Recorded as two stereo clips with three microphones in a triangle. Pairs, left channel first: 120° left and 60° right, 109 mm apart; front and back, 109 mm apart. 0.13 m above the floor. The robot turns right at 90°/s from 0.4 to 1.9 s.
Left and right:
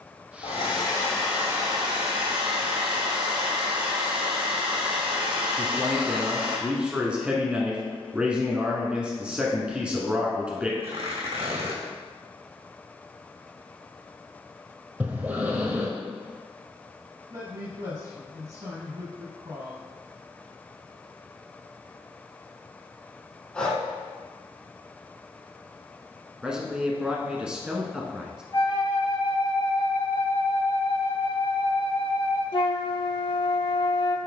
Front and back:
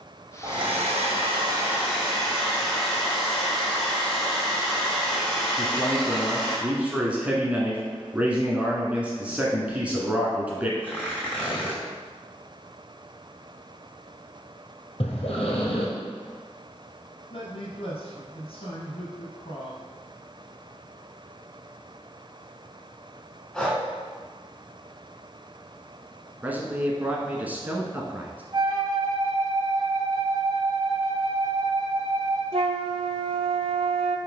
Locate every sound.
0.4 s a hair dryer: 135° left, 2 m; by 6.6 s 90° right, 2 m
5.6 s a man speaking: 125° right, 1.6 m
10.8 s tearing paper: 75° right, 2.5 m
15.0 s breathing: 15° left, 1.7 m
17.3 s a man speaking: 10° right, 2.5 m
23.5 s breathing: 65° left, 1.7 m
26.4 s a man speaking: 130° right, 1.1 m
28.5 s a flute: 140° left, 1.6 m
32.5 s a flute: 155° left, 0.5 m